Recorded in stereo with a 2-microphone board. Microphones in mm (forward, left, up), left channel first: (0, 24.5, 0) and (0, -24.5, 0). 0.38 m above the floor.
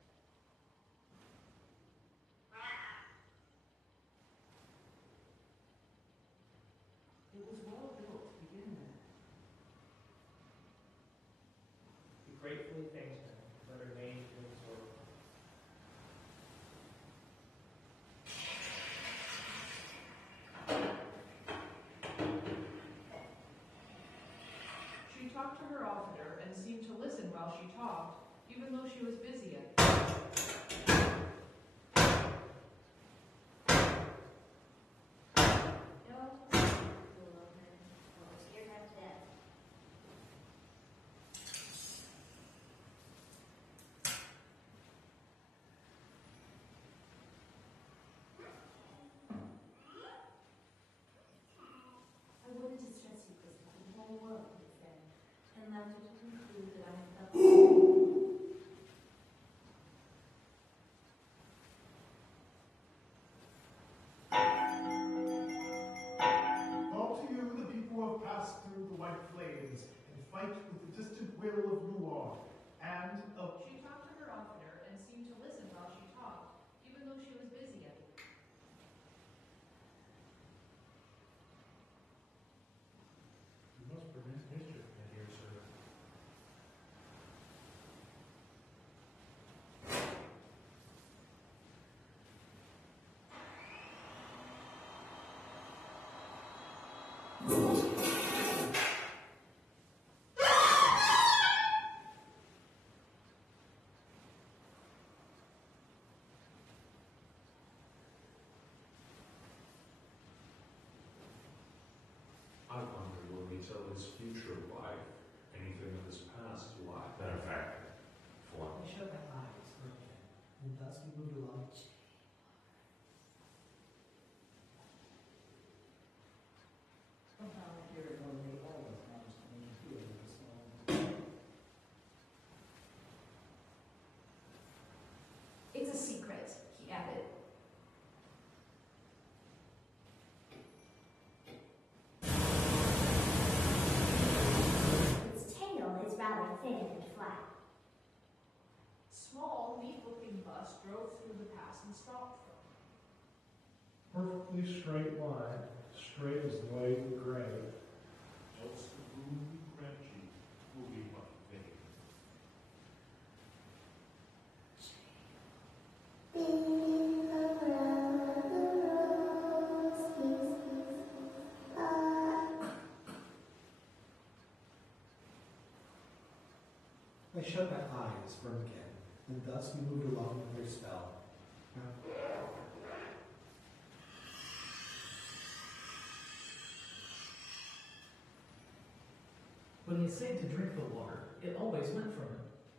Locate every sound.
2.5 s a cat meowing: 25° right (ahead or behind), 1.5 m
7.3 s a woman speaking: 15° right (ahead or behind), 1.9 m
12.2 s a man speaking: 15° right (ahead or behind), 1.7 m
18.3 s a running tap: 35° right (ahead or behind), 0.9 m
25.1 s a woman speaking: 20° right (ahead or behind), 0.9 m
29.8 s a door slam: 15° left (ahead or behind), 0.6 m
36.0 s a woman speaking: 25° left (ahead or behind), 0.9 m
41.3 s tape being pulled: 65° right (ahead or behind), 0.9 m
48.3 s a child speaking: 55° right (ahead or behind), 0.7 m
52.4 s a woman speaking: 25° right (ahead or behind), 1.9 m
57.3 s a shout: 20° right (ahead or behind), 1.9 m
64.3 s a chime: 10° right (ahead or behind), 0.5 m
66.9 s a man speaking: 20° right (ahead or behind), 1.9 m
73.6 s a woman speaking: 20° right (ahead or behind), 1.1 m
78.2 s a finger snap: centre (ahead or behind), 1.2 m
83.7 s a man speaking: centre (ahead or behind), 1.2 m
89.8 s a whoosh: 50° right (ahead or behind), 0.8 m
93.3 s a blender: 15° right (ahead or behind), 1.6 m
97.4 s a toilet flushing: 40° right (ahead or behind), 1.1 m
98.7 s a clap: 5° left (ahead or behind), 0.8 m
100.4 s a scream: 15° right (ahead or behind), 2.0 m
112.7 s a man speaking: 40° right (ahead or behind), 1.1 m
117.2 s a man speaking: 35° right (ahead or behind), 0.9 m
118.8 s a man speaking: 20° left (ahead or behind), 1.8 m
121.7 s whispering: 20° left (ahead or behind), 0.9 m
127.4 s a man speaking: centre (ahead or behind), 1.6 m
130.9 s a thud: 15° right (ahead or behind), 1.3 m
135.7 s a woman speaking: 20° right (ahead or behind), 0.9 m
140.5 s ticking: 25° left (ahead or behind), 1.2 m
142.2 s ticking: 45° left (ahead or behind), 0.7 m
145.2 s a woman speaking: 15° left (ahead or behind), 0.8 m
149.1 s a woman speaking: 5° left (ahead or behind), 1.1 m
154.1 s a man speaking: 20° right (ahead or behind), 2.0 m
158.5 s a man speaking: 10° right (ahead or behind), 0.9 m
164.8 s whispering: 5° right (ahead or behind), 1.3 m
166.3 s singing: 90° right, 0.7 m
172.6 s a cough: 40° right (ahead or behind), 1.6 m
177.3 s a man speaking: 30° left (ahead or behind), 1.2 m
182.0 s a zipper: 30° left (ahead or behind), 0.6 m
184.0 s cutlery clinking: 45° right (ahead or behind), 1.1 m
189.9 s a man speaking: 25° right (ahead or behind), 1.7 m